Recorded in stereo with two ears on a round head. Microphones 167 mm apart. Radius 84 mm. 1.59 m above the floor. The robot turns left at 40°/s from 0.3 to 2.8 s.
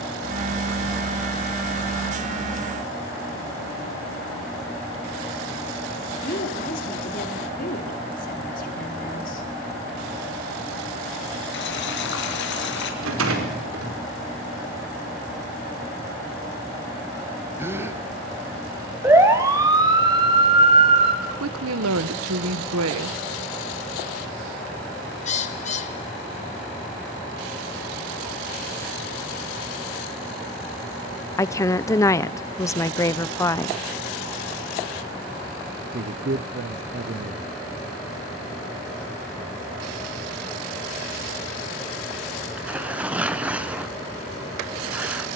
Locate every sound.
6.2 s a woman speaking: 45° left (ahead or behind), 5 m
11.5 s boiling: 65° left (ahead or behind), 5.5 m
13.0 s a rattle: 80° right, 5.5 m
17.6 s a gasp: 15° right (ahead or behind), 2.5 m
19.0 s a siren: 10° right (ahead or behind), 3.5 m; by 21.1 s 30° right (ahead or behind), 5 m
21.2 s a woman speaking: 85° right, 1.4 m
25.2 s a bird: 40° left (ahead or behind), 2 m
31.4 s a woman speaking: 15° left (ahead or behind), 0.8 m
35.9 s a man speaking: 55° right (ahead or behind), 0.9 m
42.6 s tearing paper: 10° right (ahead or behind), 0.9 m